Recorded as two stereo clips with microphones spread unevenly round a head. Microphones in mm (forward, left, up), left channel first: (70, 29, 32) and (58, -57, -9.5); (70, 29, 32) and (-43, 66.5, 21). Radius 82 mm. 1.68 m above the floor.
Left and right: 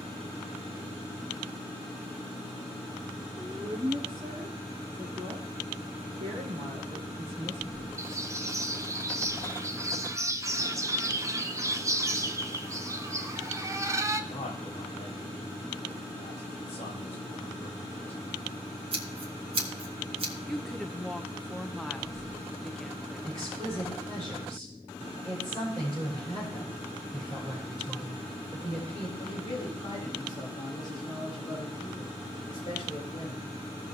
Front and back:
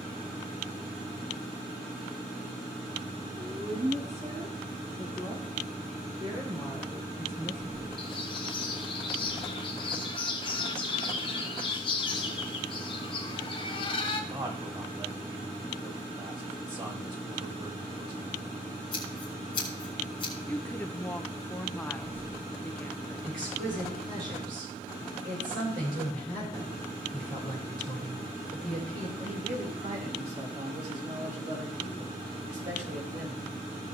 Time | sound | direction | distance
3.3 | a woman speaking | 155° right | 4.5 m
8.0 | a bird | 25° right | 0.9 m
14.3 | a man speaking | 115° left | 3 m
18.9 | scissors | 75° right | 1.8 m
20.5 | a woman speaking | 45° left | 0.6 m
23.2 | a woman speaking | 165° right | 5 m
29.2 | a man speaking | 150° left | 5 m